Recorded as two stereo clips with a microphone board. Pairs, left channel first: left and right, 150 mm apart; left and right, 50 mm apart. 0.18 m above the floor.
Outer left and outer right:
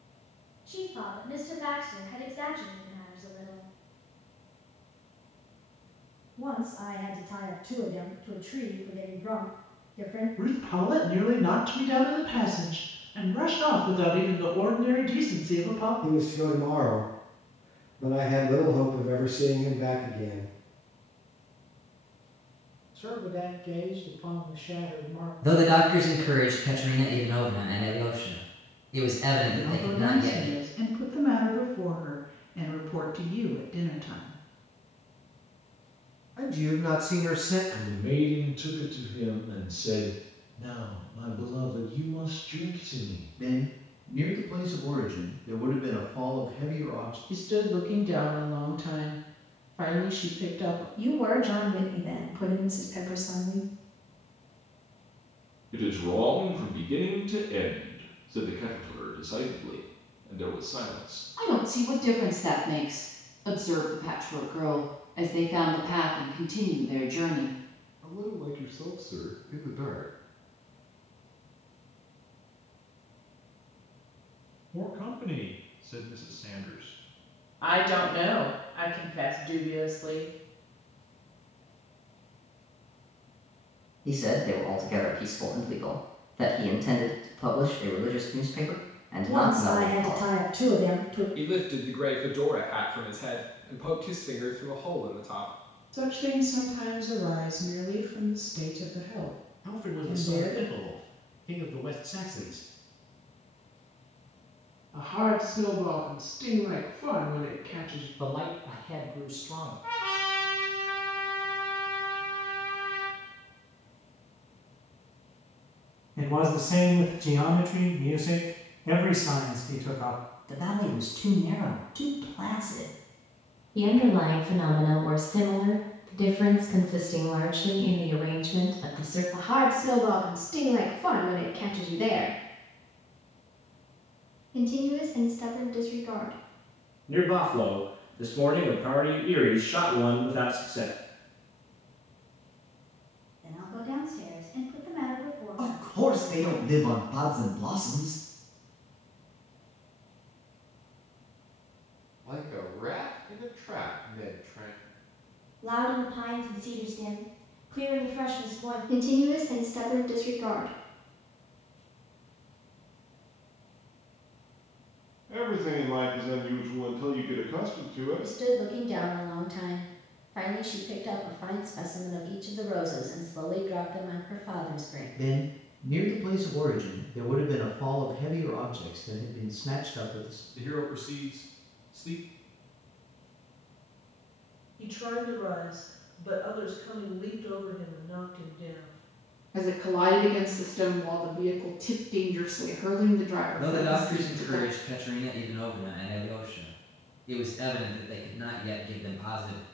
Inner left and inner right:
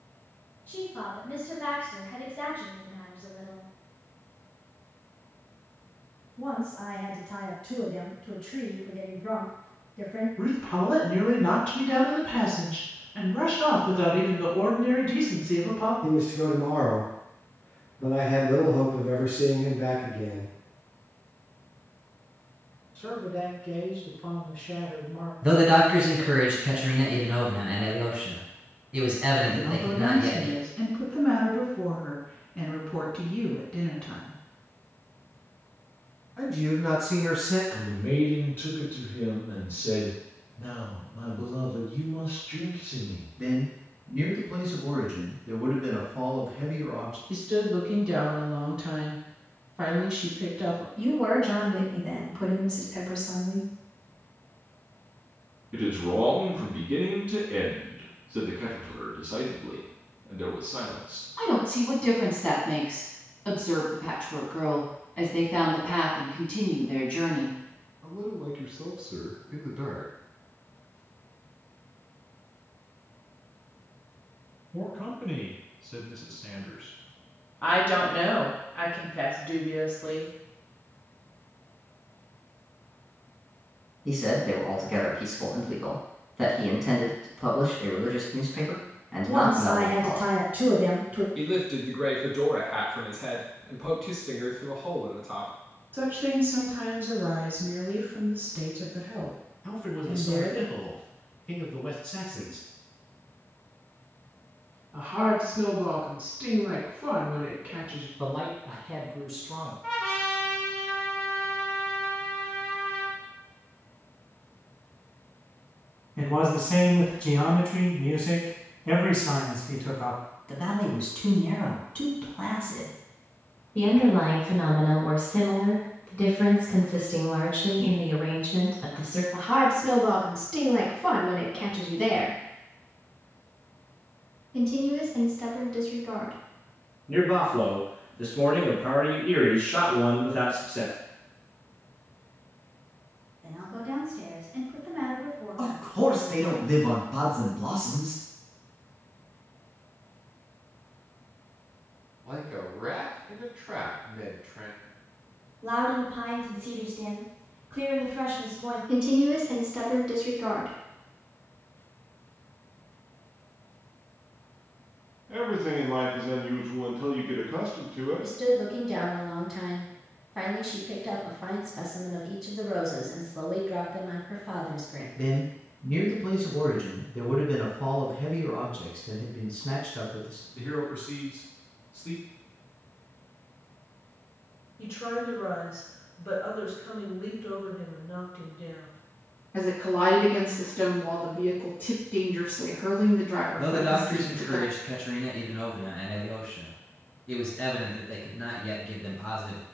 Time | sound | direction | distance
0.7 | a woman speaking | 40° left (ahead or behind) | 1.6 m
6.4 | a woman speaking | 15° left (ahead or behind) | 1.3 m
10.4 | a woman speaking | 35° left (ahead or behind) | 1.7 m
16.0 | a man speaking | 60° left (ahead or behind) | 1.9 m
22.9 | a man speaking | 35° left (ahead or behind) | 1.6 m
25.4 | a man speaking | 25° right (ahead or behind) | 1.1 m
29.5 | a woman speaking | 20° left (ahead or behind) | 1.8 m
36.4 | a man speaking | centre (ahead or behind) | 1.2 m
37.7 | a man speaking | 45° left (ahead or behind) | 2.0 m
43.4 | a man speaking | 10° right (ahead or behind) | 1.6 m
47.3 | a woman speaking | 15° right (ahead or behind) | 1.0 m
51.0 | a woman speaking | 15° left (ahead or behind) | 1.6 m
55.7 | a man speaking | 30° right (ahead or behind) | 1.7 m
61.4 | a woman speaking | 25° left (ahead or behind) | 1.3 m
68.0 | a man speaking | 20° right (ahead or behind) | 1.0 m
74.7 | a man speaking | 10° left (ahead or behind) | 1.3 m
77.6 | a woman speaking | 35° left (ahead or behind) | 1.3 m
84.0 | a man speaking | centre (ahead or behind) | 1.3 m
89.3 | a woman speaking | 35° right (ahead or behind) | 1.2 m
91.3 | a man speaking | 5° left (ahead or behind) | 1.3 m
95.9 | a woman speaking | 45° right (ahead or behind) | 1.5 m
99.6 | a man speaking | 25° left (ahead or behind) | 1.5 m
104.9 | a woman speaking | 30° right (ahead or behind) | 2 m
108.2 | a man speaking | 5° left (ahead or behind) | 1.6 m
109.8 | a trumpet | 15° left (ahead or behind) | 1.0 m
116.2 | a man speaking | 20° left (ahead or behind) | 1.1 m
120.5 | a man speaking | 20° left (ahead or behind) | 1.1 m
123.8 | a woman speaking | 30° left (ahead or behind) | 1.7 m
129.3 | a woman speaking | 15° left (ahead or behind) | 1.1 m
134.5 | a woman speaking | 10° left (ahead or behind) | 1.4 m
137.1 | a man speaking | 25° left (ahead or behind) | 1.4 m
143.4 | a woman speaking | 15° right (ahead or behind) | 1.6 m
145.6 | a man speaking | 5° left (ahead or behind) | 1.3 m
152.2 | a man speaking | 20° right (ahead or behind) | 1.2 m
155.6 | a woman speaking | 40° right (ahead or behind) | 1.5 m
158.9 | a woman speaking | 20° right (ahead or behind) | 1.4 m
165.3 | a man speaking | 20° right (ahead or behind) | 1.7 m
168.2 | a woman speaking | 5° right (ahead or behind) | 1.2 m
175.2 | a man speaking | 25° left (ahead or behind) | 1.3 m
180.6 | a man speaking | 45° left (ahead or behind) | 1.9 m
184.8 | a woman speaking | 60° left (ahead or behind) | 2.0 m
189.5 | a woman speaking | 40° left (ahead or behind) | 1.5 m
193.6 | a man speaking | 25° left (ahead or behind) | 2.0 m